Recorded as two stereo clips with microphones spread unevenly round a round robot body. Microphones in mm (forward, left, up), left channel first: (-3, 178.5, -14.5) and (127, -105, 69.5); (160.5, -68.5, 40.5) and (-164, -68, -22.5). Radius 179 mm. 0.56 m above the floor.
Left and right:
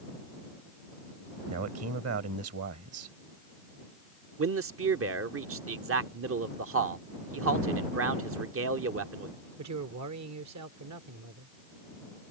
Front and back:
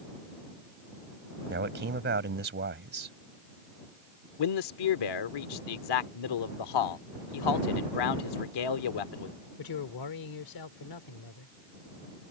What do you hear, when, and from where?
1.5 s a man speaking: 120° right
4.4 s a man speaking: 10° right
9.6 s a man speaking: 20° right